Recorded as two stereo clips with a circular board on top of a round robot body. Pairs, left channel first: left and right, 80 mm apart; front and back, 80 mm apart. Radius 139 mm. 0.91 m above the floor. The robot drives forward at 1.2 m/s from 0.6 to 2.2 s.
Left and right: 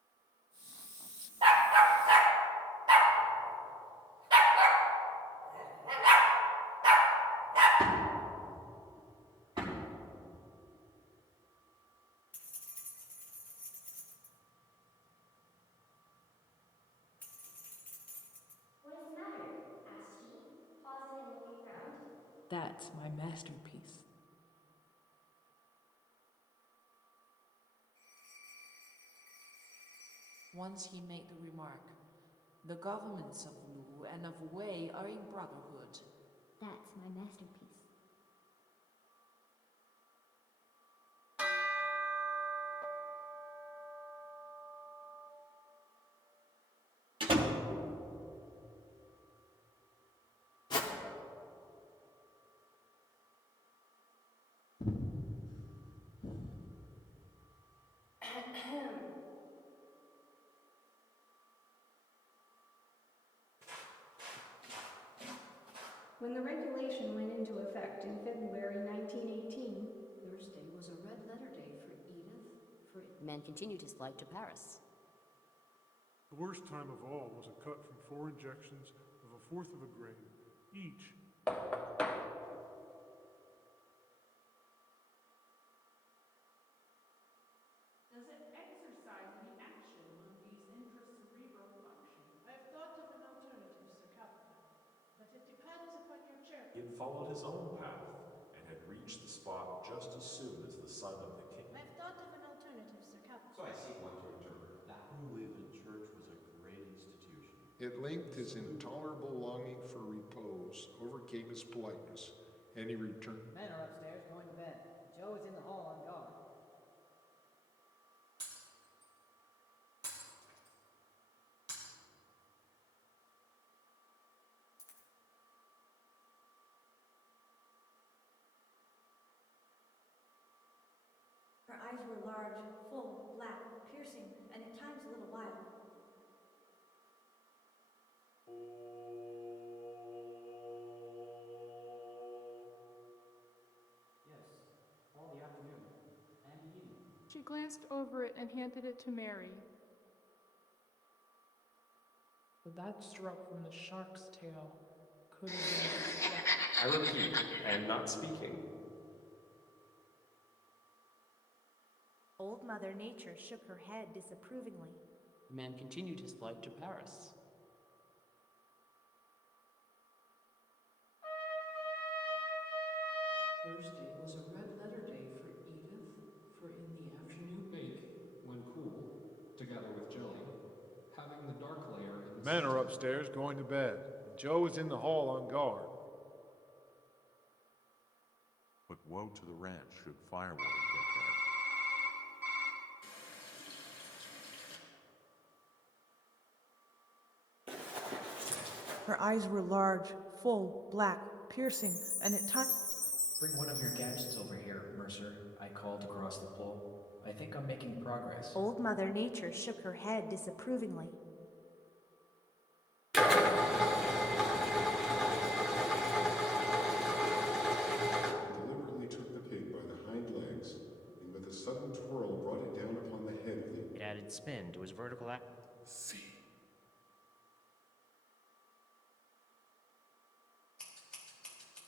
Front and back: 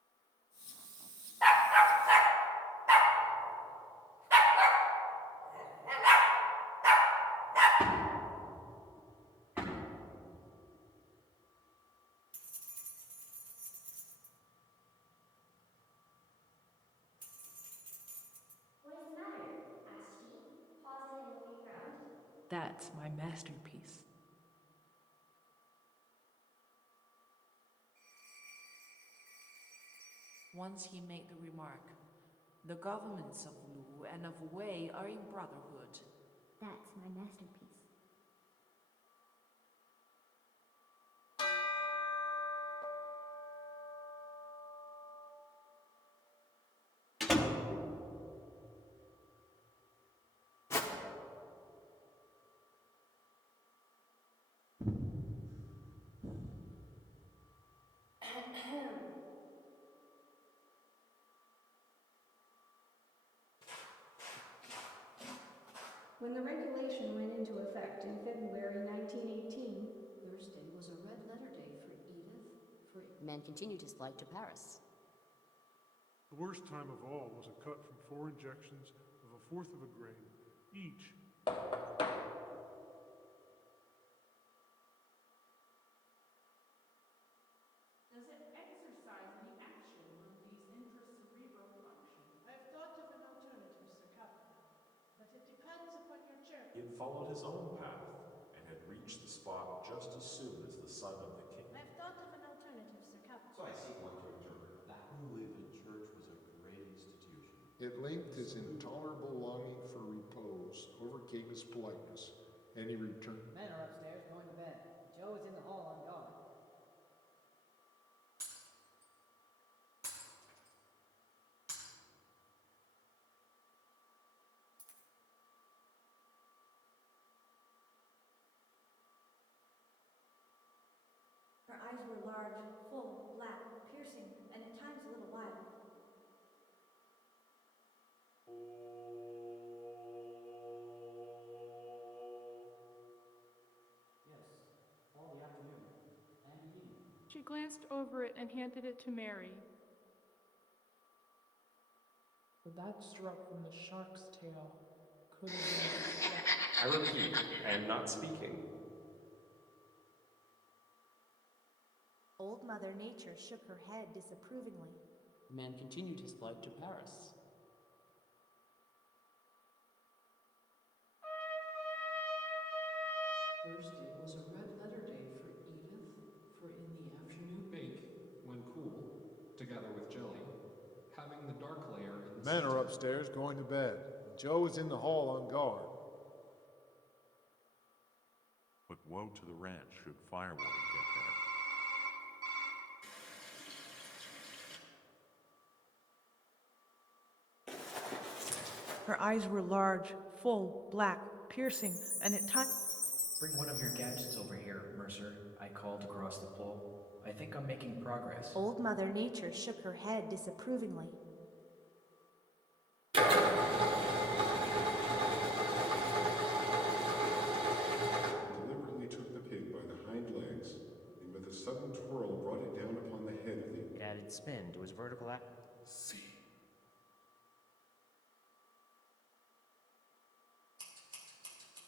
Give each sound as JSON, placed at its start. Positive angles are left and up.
{"t": 1.4, "sound": "a dog barking", "azimuth_deg": -90, "distance_m": 1.6}
{"t": 7.8, "sound": "a drawer", "azimuth_deg": -115, "distance_m": 4.5}
{"t": 12.3, "sound": "keys jangling", "azimuth_deg": 160, "distance_m": 1.6}
{"t": 18.8, "sound": "a woman speaking", "azimuth_deg": 155, "distance_m": 5.5}
{"t": 22.5, "sound": "a woman speaking", "azimuth_deg": 100, "distance_m": 0.7}
{"t": 27.9, "sound": "a bell", "azimuth_deg": 135, "distance_m": 5.0}
{"t": 30.5, "sound": "a woman speaking", "azimuth_deg": -115, "distance_m": 0.9}
{"t": 36.6, "sound": "a woman speaking", "azimuth_deg": 120, "distance_m": 0.6}
{"t": 41.4, "sound": "a bell", "azimuth_deg": -15, "distance_m": 0.8}
{"t": 47.2, "sound": "a door slam", "azimuth_deg": -90, "distance_m": 1.3}
{"t": 50.7, "sound": "a whoosh", "azimuth_deg": 60, "distance_m": 0.8}
{"t": 54.8, "sound": "breathing", "azimuth_deg": 125, "distance_m": 0.8}
{"t": 58.2, "sound": "throat clearing", "azimuth_deg": 165, "distance_m": 2.0}
{"t": 63.6, "sound": "footsteps", "azimuth_deg": -35, "distance_m": 1.4}
{"t": 66.2, "sound": "a woman speaking", "azimuth_deg": 155, "distance_m": 1.9}
{"t": 70.2, "sound": "a woman speaking", "azimuth_deg": 155, "distance_m": 2.0}
{"t": 73.2, "sound": "a woman speaking", "azimuth_deg": 40, "distance_m": 0.5}
{"t": 76.3, "sound": "a man speaking", "azimuth_deg": -125, "distance_m": 0.7}
{"t": 81.5, "sound": "knocking", "azimuth_deg": 15, "distance_m": 1.0}
{"t": 88.1, "sound": "a woman speaking", "azimuth_deg": -160, "distance_m": 4.0}
{"t": 92.4, "sound": "a woman speaking", "azimuth_deg": -145, "distance_m": 3.5}
{"t": 96.7, "sound": "a man speaking", "azimuth_deg": -135, "distance_m": 2.0}
{"t": 101.7, "sound": "a woman speaking", "azimuth_deg": -55, "distance_m": 1.9}
{"t": 103.5, "sound": "a man speaking", "azimuth_deg": -170, "distance_m": 4.5}
{"t": 105.1, "sound": "a man speaking", "azimuth_deg": -35, "distance_m": 3.5}
{"t": 107.8, "sound": "a man speaking", "azimuth_deg": 5, "distance_m": 1.2}
{"t": 113.5, "sound": "a man speaking", "azimuth_deg": 145, "distance_m": 0.9}
{"t": 118.4, "sound": "breaking glass", "azimuth_deg": -125, "distance_m": 3.5}
{"t": 124.8, "sound": "a dropped coin", "azimuth_deg": 145, "distance_m": 1.3}
{"t": 131.7, "sound": "a woman speaking", "azimuth_deg": 175, "distance_m": 4.5}
{"t": 138.5, "sound": "singing", "azimuth_deg": 85, "distance_m": 2.0}
{"t": 144.2, "sound": "a man speaking", "azimuth_deg": -165, "distance_m": 3.5}
{"t": 147.3, "sound": "a woman speaking", "azimuth_deg": 65, "distance_m": 0.6}
{"t": 152.7, "sound": "a woman speaking", "azimuth_deg": -175, "distance_m": 1.3}
{"t": 155.5, "sound": "laughter", "azimuth_deg": 45, "distance_m": 1.1}
{"t": 156.8, "sound": "a man speaking", "azimuth_deg": 125, "distance_m": 1.2}
{"t": 162.4, "sound": "a woman speaking", "azimuth_deg": -155, "distance_m": 0.8}
{"t": 165.5, "sound": "a woman speaking", "azimuth_deg": -10, "distance_m": 0.9}
{"t": 171.2, "sound": "a trumpet", "azimuth_deg": 70, "distance_m": 1.7}
{"t": 173.6, "sound": "a woman speaking", "azimuth_deg": -145, "distance_m": 5.0}
{"t": 177.7, "sound": "a man speaking", "azimuth_deg": 90, "distance_m": 1.4}
{"t": 182.4, "sound": "a man speaking", "azimuth_deg": -20, "distance_m": 0.6}
{"t": 188.9, "sound": "a man speaking", "azimuth_deg": 60, "distance_m": 0.5}
{"t": 190.6, "sound": "typing on a keyboard", "azimuth_deg": -155, "distance_m": 2.0}
{"t": 193.0, "sound": "a running tap", "azimuth_deg": 85, "distance_m": 2.5}
{"t": 197.7, "sound": "running footsteps", "azimuth_deg": -85, "distance_m": 1.7}
{"t": 199.1, "sound": "a woman speaking", "azimuth_deg": -105, "distance_m": 0.5}
{"t": 201.7, "sound": "a chime", "azimuth_deg": 70, "distance_m": 1.3}
{"t": 203.4, "sound": "a man speaking", "azimuth_deg": 115, "distance_m": 1.6}
{"t": 208.6, "sound": "a woman speaking", "azimuth_deg": 145, "distance_m": 0.7}
{"t": 213.1, "sound": "a drill", "azimuth_deg": -175, "distance_m": 1.1}
{"t": 218.4, "sound": "a man speaking", "azimuth_deg": 120, "distance_m": 2.5}
{"t": 223.9, "sound": "a man speaking", "azimuth_deg": -10, "distance_m": 0.7}
{"t": 225.5, "sound": "whispering", "azimuth_deg": -40, "distance_m": 1.2}
{"t": 230.8, "sound": "scissors", "azimuth_deg": 170, "distance_m": 3.5}